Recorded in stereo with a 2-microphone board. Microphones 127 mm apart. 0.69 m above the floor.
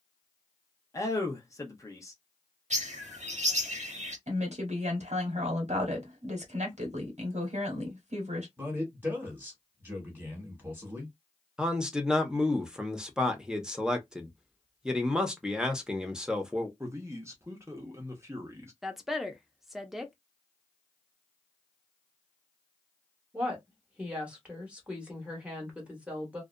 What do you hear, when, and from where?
0.9 s a man speaking: 25° left (ahead or behind), 0.7 m
2.7 s a bird: 70° right (ahead or behind), 0.9 m
4.3 s a woman speaking: 60° right (ahead or behind), 1.0 m
8.6 s a man speaking: 15° right (ahead or behind), 1.5 m
11.6 s a man speaking: 5° right (ahead or behind), 0.6 m
16.8 s a man speaking: 20° right (ahead or behind), 0.7 m
18.8 s a woman speaking: centre (ahead or behind), 0.5 m
23.3 s a woman speaking: 10° right (ahead or behind), 1.2 m